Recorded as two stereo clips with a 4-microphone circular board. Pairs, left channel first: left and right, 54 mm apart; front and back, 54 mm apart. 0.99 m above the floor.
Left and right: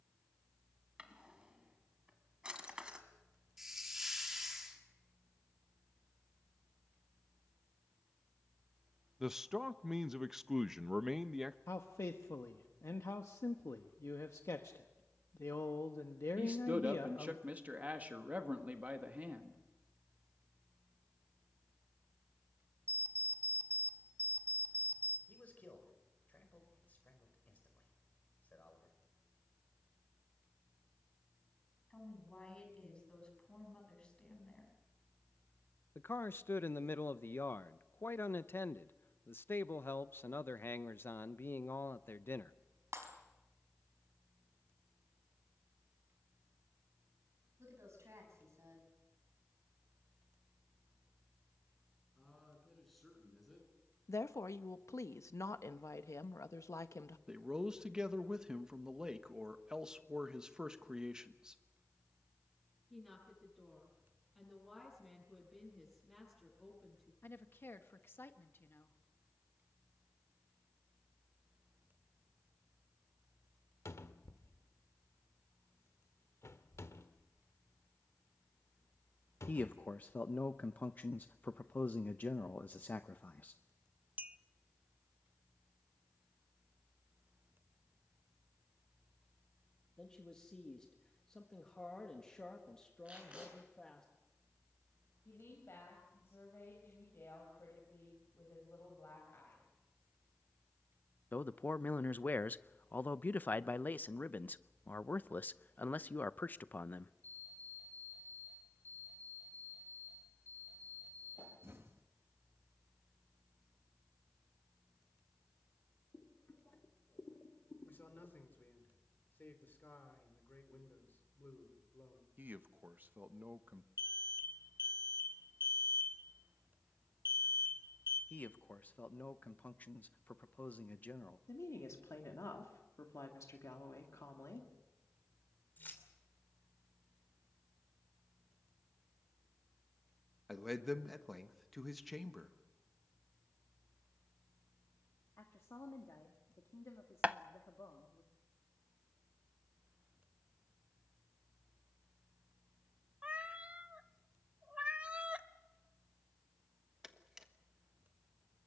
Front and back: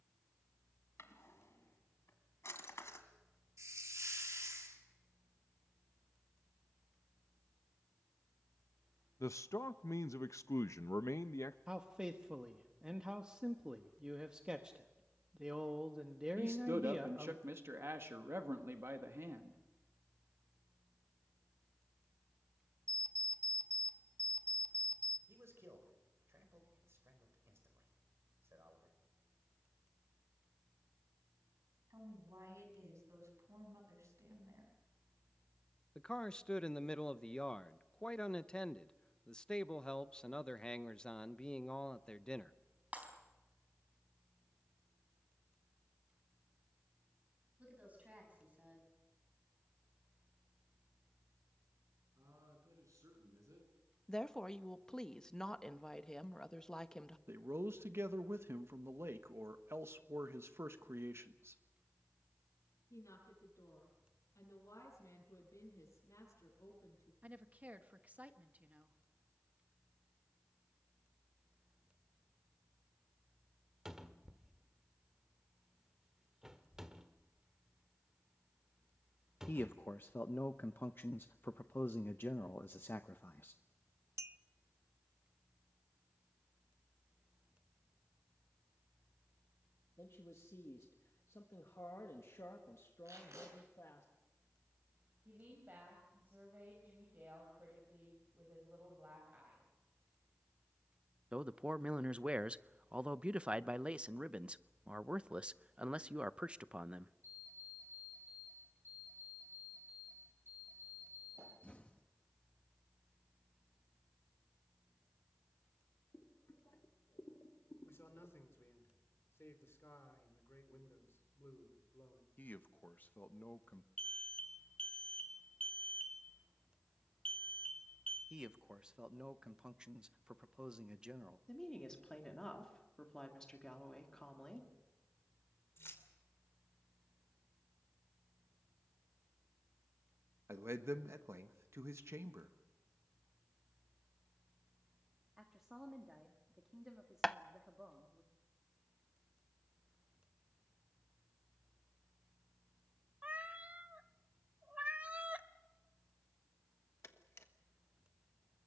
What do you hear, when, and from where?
1.0 s a drawer: 20° right, 2 m
3.6 s a hiss: 175° right, 3 m
9.2 s a man speaking: 10° right, 0.5 m
11.7 s a man speaking: 110° left, 1.1 m
16.4 s a man speaking: 145° right, 1.6 m
22.9 s an alarm clock: 65° right, 1.9 m
25.3 s a man speaking: 145° left, 5 m
31.9 s a woman speaking: 160° left, 6 m
36.0 s a man speaking: 70° left, 0.6 m
42.9 s breaking glass: 120° right, 4 m
47.6 s a woman speaking: 115° right, 7.5 m
52.1 s a man speaking: 175° left, 9 m
54.1 s a woman speaking: 80° left, 1.0 m
57.3 s a man speaking: 165° right, 1.2 m
62.9 s a woman speaking: straight ahead, 8 m
67.2 s a woman speaking: 125° left, 1.4 m
73.8 s a cupboard door: 100° left, 1.2 m
79.5 s a man speaking: 40° left, 0.6 m
84.2 s a clink: 150° right, 0.7 m
90.0 s a man speaking: 15° left, 1.7 m
93.0 s tape being pulled: 160° right, 9.5 m
95.2 s a woman speaking: 130° left, 5.5 m
101.3 s a man speaking: 125° left, 0.6 m
107.2 s an alarm clock: 145° left, 10 m
111.6 s an explosion: 60° right, 1.4 m
116.1 s boiling: 35° left, 1.7 m
117.8 s a man speaking: 40° left, 3.5 m
122.4 s a man speaking: 45° right, 1.0 m
124.0 s an alarm: 65° right, 1.8 m
128.3 s a man speaking: 120° left, 0.9 m
131.5 s a woman speaking: 80° left, 2.5 m
135.8 s keys jangling: 35° left, 3 m
140.5 s a man speaking: straight behind, 1.3 m
145.4 s a woman speaking: 100° left, 1.9 m
147.2 s tapping: 80° right, 0.6 m
153.2 s a cat meowing: 135° right, 0.8 m
157.0 s a camera shutter: 15° right, 1.4 m